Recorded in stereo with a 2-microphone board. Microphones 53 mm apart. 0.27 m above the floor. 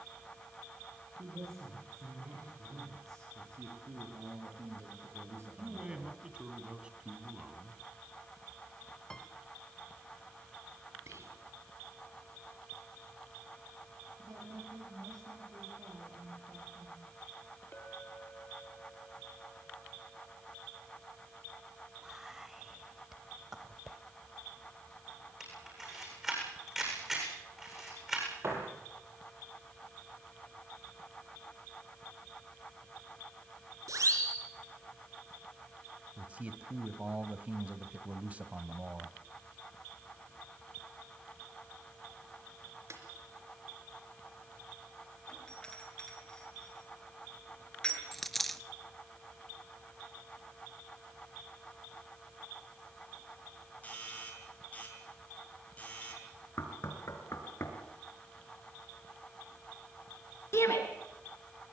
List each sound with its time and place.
1.2 s a woman speaking: 85° right, 9.5 m
3.4 s a man speaking: 55° right (ahead or behind), 5 m
5.6 s a man speaking: 20° right (ahead or behind), 2.5 m
9.1 s a piano: 15° left (ahead or behind), 1.4 m
11.1 s whispering: 60° right (ahead or behind), 2.5 m
14.2 s a woman speaking: 80° right, 9.5 m
17.7 s a clink: 40° left (ahead or behind), 1.6 m
22.0 s whispering: 5° right (ahead or behind), 0.9 m
25.4 s a camera shutter: 5° right (ahead or behind), 8.5 m
28.4 s a door slam: 55° right (ahead or behind), 6.5 m
33.9 s a siren: 70° right (ahead or behind), 4 m
36.2 s a man speaking: 25° right (ahead or behind), 1.2 m
42.9 s a snare drum: 55° right (ahead or behind), 4 m
45.3 s a doorbell: 15° left (ahead or behind), 6 m
48.1 s a dropped coin: 5° left (ahead or behind), 0.7 m
53.8 s a doorbell: 30° left (ahead or behind), 6 m
56.6 s knocking: 65° left (ahead or behind), 3 m
60.5 s a shout: 55° left (ahead or behind), 4 m